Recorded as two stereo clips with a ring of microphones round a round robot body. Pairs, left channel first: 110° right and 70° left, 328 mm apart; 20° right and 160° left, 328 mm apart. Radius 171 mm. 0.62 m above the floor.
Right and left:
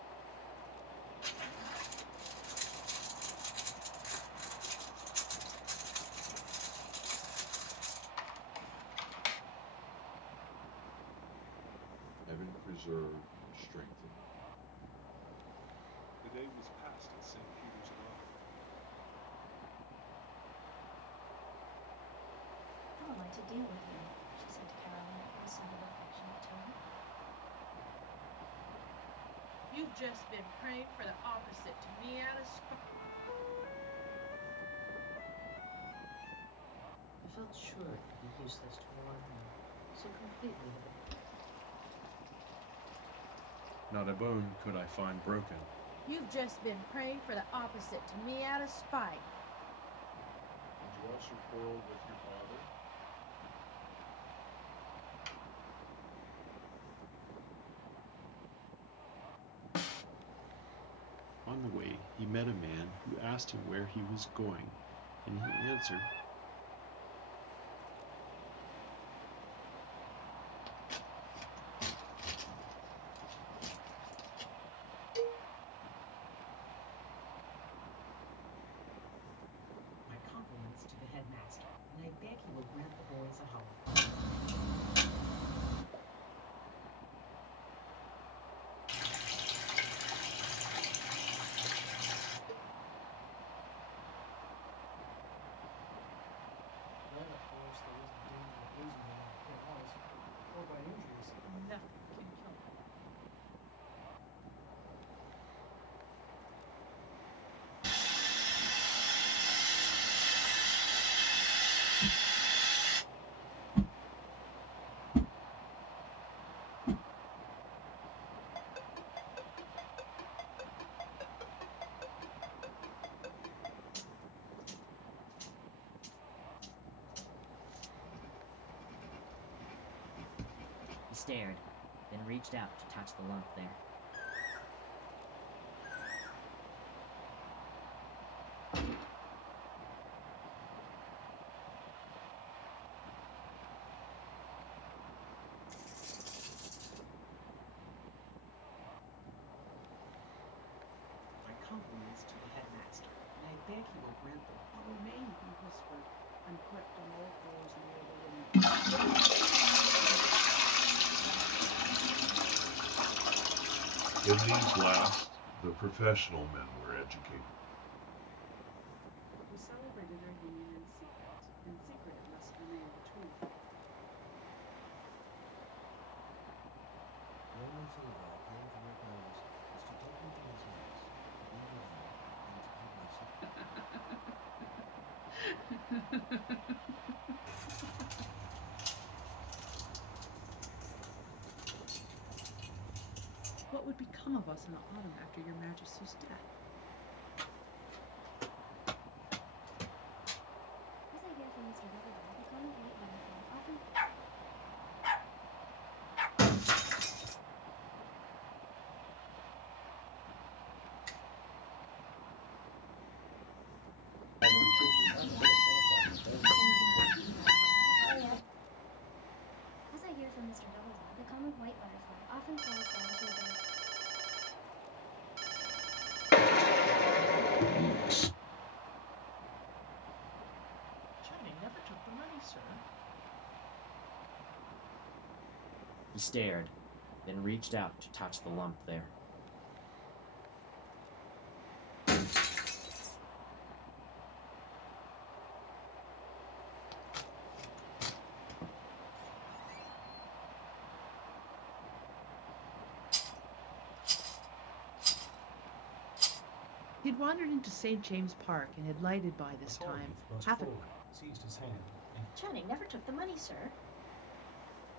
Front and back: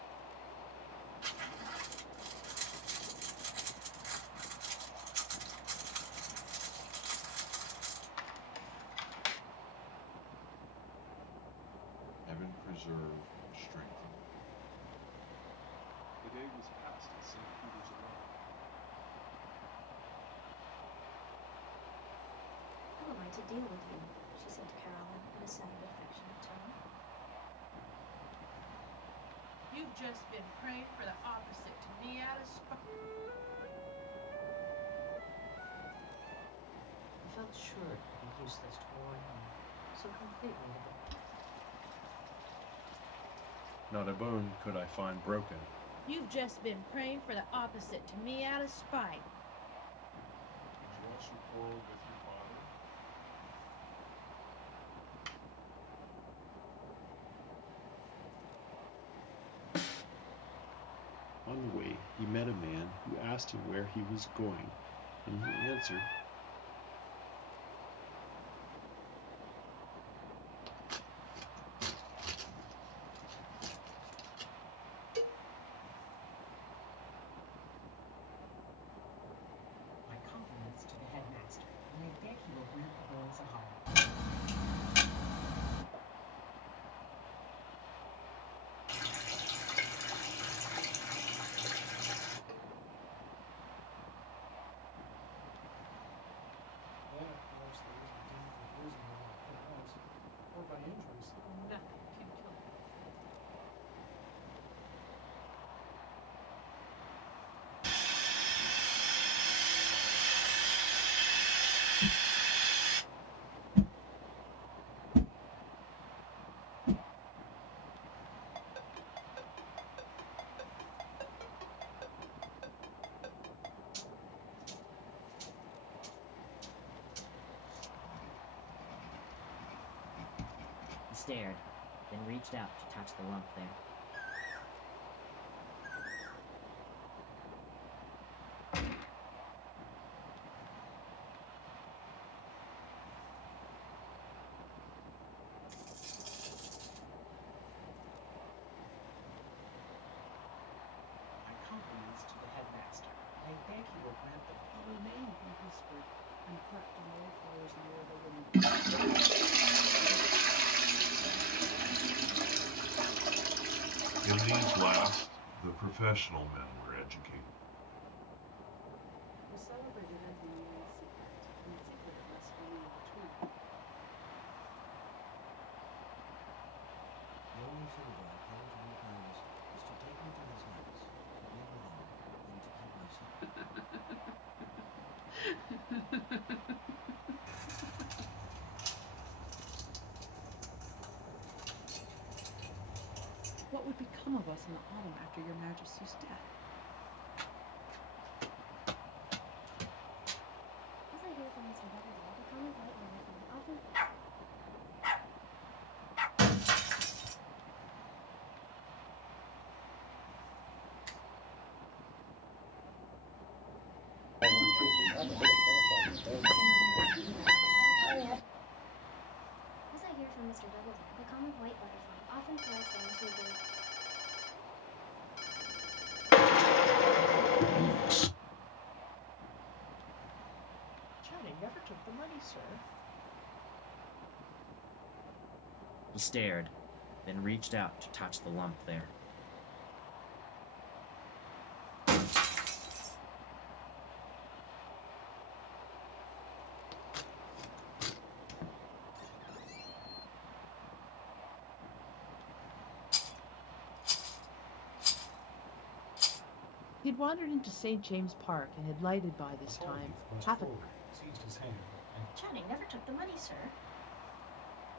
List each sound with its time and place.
1.2 s a zipper: 170° left, 2.5 m
8.2 s a squeak: 80° right, 0.5 m
12.3 s a man speaking: 10° right, 1.4 m
16.2 s a man speaking: 120° left, 1.3 m
23.0 s a woman speaking: 40° right, 1.8 m
29.7 s a woman speaking: 125° left, 1.7 m
32.9 s a flute: 140° right, 0.8 m
37.2 s a woman speaking: 40° right, 1.7 m
41.1 s boiling: 135° left, 2 m
43.9 s a man speaking: 75° left, 0.8 m
46.1 s a woman speaking: 50° right, 0.7 m
50.8 s a man speaking: 165° left, 2 m
55.3 s a clap: 135° left, 1.9 m
59.8 s a snare drum: 80° right, 0.6 m
61.5 s a man speaking: 35° left, 0.8 m
65.4 s singing: straight ahead, 0.7 m
70.7 s scissors: 175° right, 1.2 m
75.2 s a cowbell: 170° left, 3 m
80.1 s a woman speaking: 50° right, 1.8 m
83.9 s ticking: 35° right, 1.5 m
85.9 s a pop: 150° left, 1.1 m
88.9 s a running tap: 105° right, 0.9 m
92.5 s a cowbell: 155° right, 1.5 m
97.1 s a man speaking: 145° left, 2.5 m
101.4 s a woman speaking: 15° left, 1.3 m
107.8 s sawing: 145° left, 2 m
112.0 s a whoosh: 150° left, 1.7 m
118.5 s a ringtone: 165° left, 2.5 m
123.9 s a dropped coin: 165° left, 2 m
128.0 s writing: 25° right, 1.5 m
131.1 s a man speaking: 55° left, 0.7 m
134.1 s a bird: 110° right, 0.7 m
138.7 s a gunshot: 35° right, 1.1 m
145.7 s a dropped coin: 165° left, 1.7 m
151.4 s a woman speaking: 140° left, 2.5 m
154.7 s a woman speaking: 165° left, 0.9 m
158.5 s a toilet flushing: 145° right, 0.7 m
164.2 s a man speaking: 130° left, 1.9 m
169.5 s a woman speaking: 135° left, 2 m
173.4 s tapping: 155° left, 2.5 m
177.5 s a man speaking: 30° right, 1.6 m
183.4 s laughter: 65° right, 1.0 m
187.5 s keys jangling: 165° left, 2.5 m
193.7 s a woman speaking: 150° right, 0.7 m
197.4 s footsteps: 140° left, 2.5 m; by 200.4 s 160° right, 1.1 m
201.1 s a woman speaking: 80° right, 0.8 m
203.9 s a dog barking: 65° right, 1.1 m
206.4 s breaking glass: 165° left, 1.5 m
211.1 s a finger snap: 130° left, 1.6 m
214.4 s a scream: 120° right, 0.6 m
219.9 s a woman speaking: 10° left, 1.6 m
222.6 s a ringtone: 45° left, 0.9 m
226.3 s a drill: 60° right, 0.6 m
231.2 s a woman speaking: 30° left, 1.4 m
236.1 s a man speaking: 45° right, 0.9 m
242.1 s breaking glass: 175° right, 0.8 m
246.9 s scissors: 75° right, 0.8 m
248.5 s a squeak: 30° right, 0.7 m
253.1 s a rattle: 5° left, 1.7 m
257.0 s a woman speaking: 40° left, 0.6 m
259.7 s a man speaking: 165° left, 2.5 m
262.4 s a woman speaking: 145° left, 2 m